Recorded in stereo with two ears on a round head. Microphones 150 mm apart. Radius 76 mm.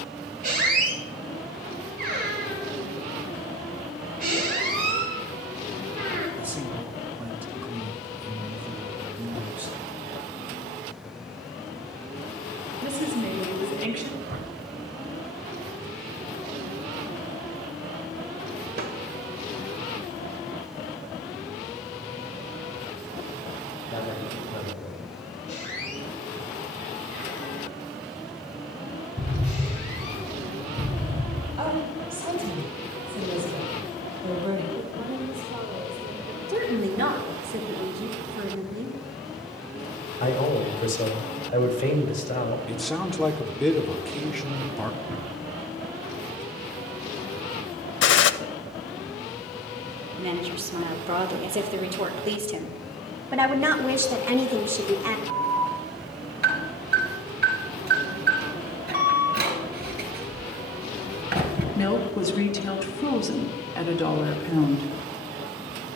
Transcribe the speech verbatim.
Missus May was anxious. Um, certainly, said Elizabeth. There were one of his flowers. Certainly not, said Luigi fervently. I own, Priscilla. I would fain bestow. It sounds like a bit of occasional bark. The manager smiled broadly, as if the retort pleased him. But I would not wish that anything should be at. Milk was retailed frozen at a dollar a pound.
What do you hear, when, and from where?
0.4 s a squeak: 55° right (ahead or behind), 4 m
6.4 s a man speaking: 10° right (ahead or behind), 1.0 m
12.8 s a woman speaking: 50° right (ahead or behind), 2.0 m
14.2 s a whoosh: 70° right (ahead or behind), 1.0 m
18.8 s a snare drum: 65° right (ahead or behind), 1.1 m
23.9 s a man speaking: 30° left (ahead or behind), 2.5 m
25.5 s a squeak: 45° left (ahead or behind), 4 m
29.2 s an explosion: 20° right (ahead or behind), 2.5 m
31.6 s a woman speaking: 35° right (ahead or behind), 3.5 m
34.8 s a woman speaking: 60° right (ahead or behind), 1.8 m
36.5 s a woman speaking: 60° right (ahead or behind), 2.5 m
40.2 s a man speaking: 45° left (ahead or behind), 2.0 m
42.7 s a man speaking: centre (ahead or behind), 0.8 m
45.0 s a whoosh: 80° right, 1.6 m
48.0 s a gunshot: 75° left (ahead or behind), 0.6 m
50.2 s a woman speaking: 35° right (ahead or behind), 1.2 m
53.3 s a woman speaking: 15° right (ahead or behind), 1.0 m
55.3 s an alarm: 65° right (ahead or behind), 4 m
61.8 s a woman speaking: 20° left (ahead or behind), 1.2 m